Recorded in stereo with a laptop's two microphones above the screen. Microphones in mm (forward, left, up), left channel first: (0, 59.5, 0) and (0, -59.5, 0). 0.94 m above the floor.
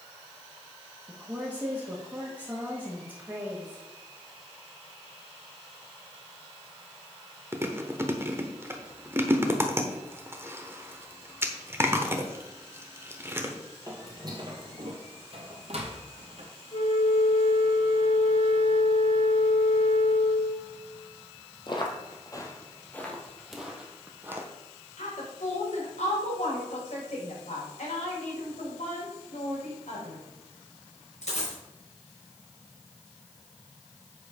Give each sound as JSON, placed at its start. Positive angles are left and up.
{"t": 1.1, "sound": "a woman speaking", "side_deg": -15, "distance_m": 1.4}
{"t": 7.5, "sound": "chewing", "side_deg": -20, "distance_m": 0.9}
{"t": 13.9, "sound": "footsteps", "side_deg": -25, "distance_m": 1.3}
{"t": 16.7, "sound": "a flute", "side_deg": 75, "distance_m": 3.0}
{"t": 21.7, "sound": "footsteps", "side_deg": 40, "distance_m": 1.3}
{"t": 25.0, "sound": "a woman speaking", "side_deg": 80, "distance_m": 4.0}
{"t": 31.2, "sound": "a dropped coin", "side_deg": 70, "distance_m": 5.0}